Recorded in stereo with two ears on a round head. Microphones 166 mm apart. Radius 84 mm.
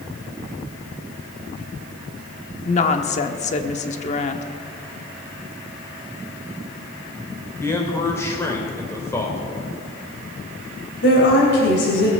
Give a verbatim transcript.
Nonsense, said Missus Durant. The Emperor shrank at the thought. There are cases in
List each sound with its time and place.
2.6 s a woman speaking: 40° left (ahead or behind), 1.1 m
7.6 s a man speaking: 15° left (ahead or behind), 3 m
11.0 s a woman speaking: 60° left (ahead or behind), 3 m